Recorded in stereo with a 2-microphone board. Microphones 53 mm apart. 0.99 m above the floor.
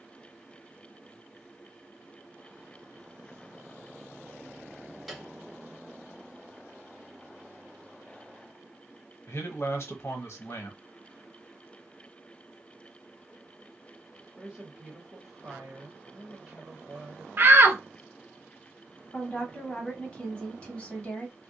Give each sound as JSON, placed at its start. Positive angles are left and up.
{"t": 5.1, "sound": "a piano", "side_deg": -5, "distance_m": 1.1}
{"t": 9.3, "sound": "a man speaking", "side_deg": 55, "distance_m": 1.1}
{"t": 14.4, "sound": "a woman speaking", "side_deg": -20, "distance_m": 1.2}
{"t": 17.4, "sound": "a shout", "side_deg": -40, "distance_m": 0.6}
{"t": 19.1, "sound": "a woman speaking", "side_deg": 20, "distance_m": 1.4}